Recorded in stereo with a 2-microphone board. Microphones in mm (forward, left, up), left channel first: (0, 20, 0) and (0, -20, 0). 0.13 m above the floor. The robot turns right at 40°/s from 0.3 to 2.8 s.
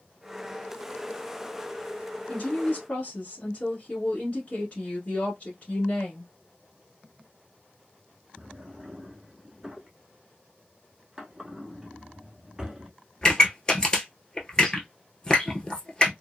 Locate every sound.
2.3 s a woman speaking: 35° left (ahead or behind), 1.2 m
8.4 s a drawer: 15° right (ahead or behind), 0.7 m
13.2 s a pop: 20° left (ahead or behind), 0.7 m